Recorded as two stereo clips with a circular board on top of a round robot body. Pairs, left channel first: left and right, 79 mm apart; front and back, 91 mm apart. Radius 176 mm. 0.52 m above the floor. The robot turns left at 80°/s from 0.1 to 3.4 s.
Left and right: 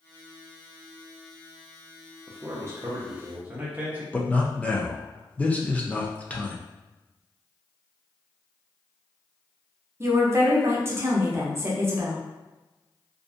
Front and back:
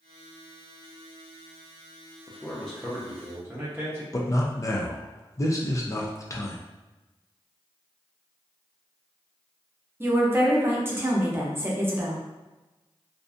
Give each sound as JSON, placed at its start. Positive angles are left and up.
{"t": 2.3, "sound": "a man speaking", "azimuth_deg": -50, "distance_m": 0.8}
{"t": 4.1, "sound": "a man speaking", "azimuth_deg": 25, "distance_m": 0.7}
{"t": 10.0, "sound": "a woman speaking", "azimuth_deg": -130, "distance_m": 0.9}